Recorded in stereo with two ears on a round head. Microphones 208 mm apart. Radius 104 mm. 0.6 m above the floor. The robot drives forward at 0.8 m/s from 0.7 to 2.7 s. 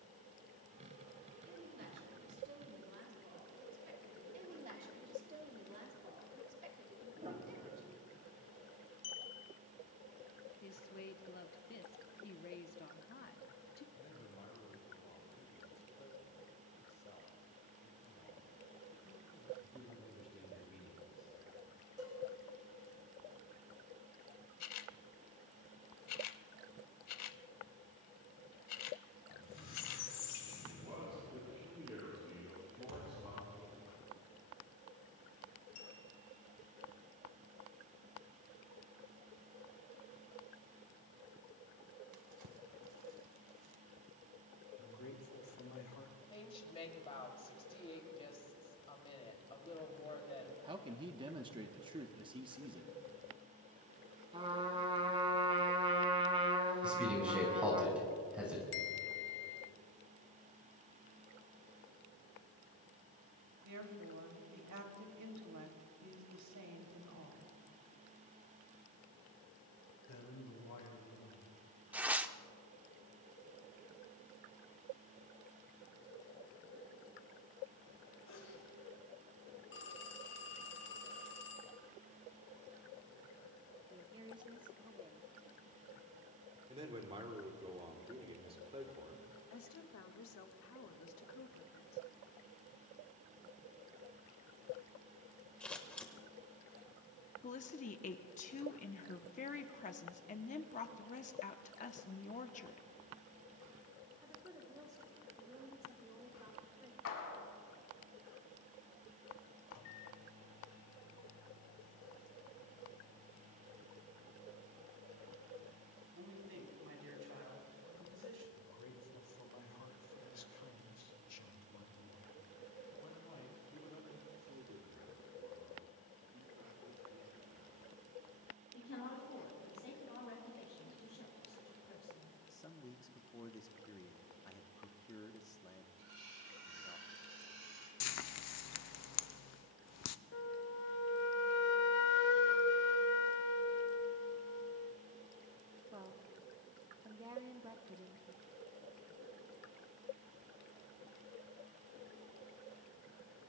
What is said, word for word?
His suede-gloved fist he raised on high to... Every marker is a long video. Excel. You don't understand the meaning of this letter. Was the peculiarity of horizontal. Grateful for my heart. Plane should make about sixty-eight discs a minute, a little more than... How can he demonstrate the truth as he sees it? The speeding shape halted, hesitant. Therefore, the active intellect is the same in all. Then the wired one. And then when Myra would go on duty at Miss Cleghorn, Esther found herself powerless to cope with it. Felicity ate two in her very presence and then brought the rest out to us in the orchard. At the foot of Mill Street, the ruins of the old Gothic bridge. Only think, my dear child, of the position. Grateful for my heart for this kindness, chummed my boy. What in life you would have unfolded rather for you practice wisdom. We cannot afford, for the sake of our reputation, to shelter such a person. Some weeks before this period, I had procured a sled and adopted it. twelve. Hungarian bread pudding.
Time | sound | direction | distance
1.4 | a woman speaking | 45° right (ahead or behind) | 5.5 m
4.3 | a woman speaking | 35° right (ahead or behind) | 2.5 m
7.2 | a piano | 25° right (ahead or behind) | 2 m
9.0 | a clink | 50° left (ahead or behind) | 0.7 m
10.6 | a woman speaking | 40° left (ahead or behind) | 0.8 m
13.9 | a man speaking | 30° left (ahead or behind) | 4.5 m
19.6 | a man speaking | 5° right (ahead or behind) | 3.5 m
22.0 | a cowbell | 15° right (ahead or behind) | 8 m
24.6 | a camera shutter | 70° left (ahead or behind) | 0.7 m
29.3 | a squeak | 55° left (ahead or behind) | 3.5 m
30.6 | a man speaking | 25° right (ahead or behind) | 7.5 m
32.9 | a thud | 85° right | 4 m
35.8 | a clink | 45° left (ahead or behind) | 4 m
42.1 | a drawer | 80° right | 0.9 m
44.8 | a man speaking | 60° left (ahead or behind) | 2.0 m
46.2 | a woman speaking | 25° left (ahead or behind) | 2.5 m
50.6 | a man speaking | 20° right (ahead or behind) | 0.8 m
54.3 | a trumpet | 20° right (ahead or behind) | 1.4 m
56.8 | a man speaking | 5° right (ahead or behind) | 5.5 m
58.7 | a bell | 45° left (ahead or behind) | 0.6 m
63.6 | a woman speaking | 75° right (ahead or behind) | 2.5 m
70.1 | a man speaking | 75° left (ahead or behind) | 4.5 m
71.9 | tearing paper | 5° right (ahead or behind) | 0.6 m
78.3 | a sneeze | 80° left | 5.5 m
79.7 | a phone ringing | 50° left (ahead or behind) | 1.1 m
83.9 | a woman speaking | 20° right (ahead or behind) | 0.9 m
86.7 | a man speaking | 25° right (ahead or behind) | 1.8 m
89.5 | a woman speaking | 60° left (ahead or behind) | 1.4 m
95.6 | scissors | 5° left (ahead or behind) | 1.4 m
97.4 | a woman speaking | 30° left (ahead or behind) | 0.8 m
104.2 | a woman speaking | 15° right (ahead or behind) | 2.5 m
107.0 | a clap | 60° left (ahead or behind) | 4 m
109.7 | a microwave | 70° left (ahead or behind) | 1.1 m
116.2 | a man speaking | 55° right (ahead or behind) | 5.5 m
118.6 | a man speaking | 70° left (ahead or behind) | 2 m
123.0 | a man speaking | 25° left (ahead or behind) | 5.5 m
124.4 | a man speaking | 60° right (ahead or behind) | 2 m
128.7 | a woman speaking | 50° left (ahead or behind) | 4 m
132.5 | a man speaking | 15° left (ahead or behind) | 0.8 m
136.0 | cutlery clinking | 70° right (ahead or behind) | 5 m
138.0 | frying | 70° left (ahead or behind) | 0.5 m
140.3 | a flute | 50° left (ahead or behind) | 0.6 m
145.9 | a woman speaking | 15° right (ahead or behind) | 0.6 m